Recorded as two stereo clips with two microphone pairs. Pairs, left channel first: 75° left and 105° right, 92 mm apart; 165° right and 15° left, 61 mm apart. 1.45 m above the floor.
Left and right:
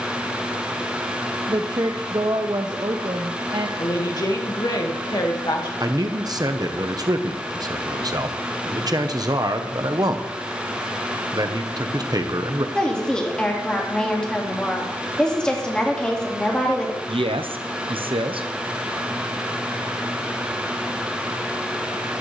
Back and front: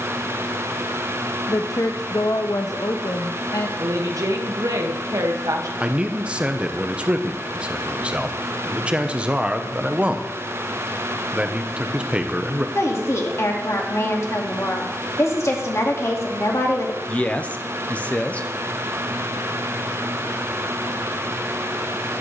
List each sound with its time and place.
1.5 s a woman speaking: 145° right, 0.7 m
3.8 s a woman speaking: 35° left, 1.9 m
5.8 s a man speaking: 55° right, 0.9 m
12.8 s a woman speaking: 155° left, 2 m
17.1 s a man speaking: 100° right, 0.9 m